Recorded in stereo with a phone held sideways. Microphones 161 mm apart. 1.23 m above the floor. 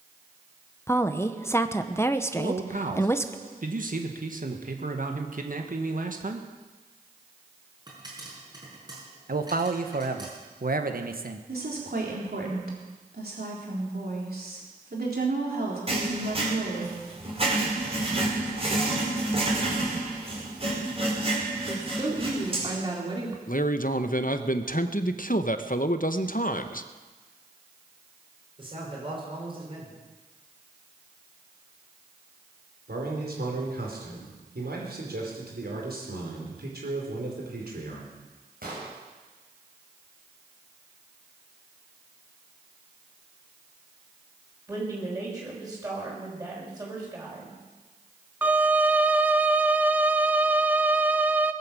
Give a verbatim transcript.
Polly sat up very straight oh, pal. and whisked. Did you see the piece in the paper about him kidnapping me last time? I will follow you forever, wherever they may send. This is quite important, aside from voice, for the general health of the human. It's so easy to find out a wedding. Larry Donovan, I've been tempted to kill that fellow a dozen times. The South had lost almost as many. Barring his modern costume, he might have suggested to the artist's mind a picture of one of the patriarchs. Blending the nature of the star with that of the summer sky.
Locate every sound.
0.9 s a woman speaking: 15° left (ahead or behind), 0.9 m
2.4 s a man speaking: 60° right (ahead or behind), 1.6 m
7.9 s a pop: 25° right (ahead or behind), 5 m
9.3 s a man speaking: 65° right (ahead or behind), 1.3 m
11.5 s a woman speaking: 75° right (ahead or behind), 3.5 m
15.9 s writing: 40° right (ahead or behind), 5 m
21.7 s a woman speaking: 30° right (ahead or behind), 3 m
23.5 s a man speaking: 60° left (ahead or behind), 0.8 m
28.6 s a man speaking: 35° right (ahead or behind), 5.5 m
32.9 s a man speaking: 85° right, 4.5 m
38.6 s an explosion: 65° right (ahead or behind), 6.5 m
44.7 s a man speaking: 25° right (ahead or behind), 6 m
48.4 s a violin: 10° right (ahead or behind), 0.6 m